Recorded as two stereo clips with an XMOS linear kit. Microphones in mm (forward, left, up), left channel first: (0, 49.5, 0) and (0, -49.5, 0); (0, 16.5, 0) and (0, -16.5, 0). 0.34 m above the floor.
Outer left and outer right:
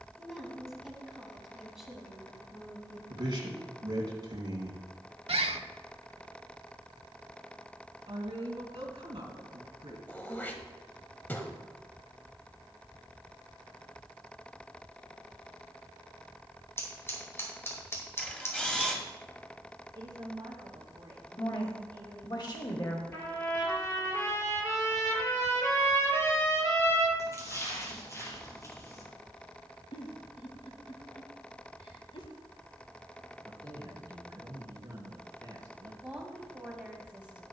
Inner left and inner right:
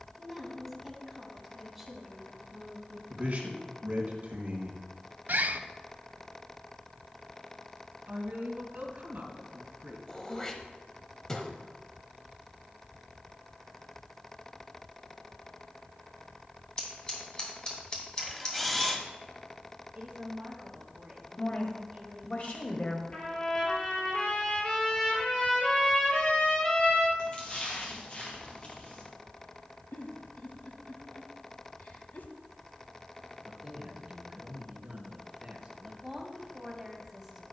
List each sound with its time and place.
0.2 s a woman speaking: 5° right (ahead or behind), 2.5 m
3.1 s a man speaking: 45° right (ahead or behind), 3 m
5.3 s a bird: 75° right (ahead or behind), 0.6 m
8.1 s a woman speaking: 60° right (ahead or behind), 2.5 m
10.1 s throat clearing: 20° left (ahead or behind), 1.3 m
16.8 s scissors: 25° left (ahead or behind), 2.5 m
18.2 s a camera shutter: 10° left (ahead or behind), 1.5 m
19.9 s a woman speaking: 50° right (ahead or behind), 2.5 m
21.4 s a woman speaking: 50° left (ahead or behind), 1.5 m
23.1 s a trumpet: 30° left (ahead or behind), 3 m
27.2 s a splash: 30° left (ahead or behind), 4.5 m
29.9 s a giggle: 60° left (ahead or behind), 1.2 m
33.4 s a man speaking: 30° right (ahead or behind), 3.5 m
36.0 s a woman speaking: 10° right (ahead or behind), 2.5 m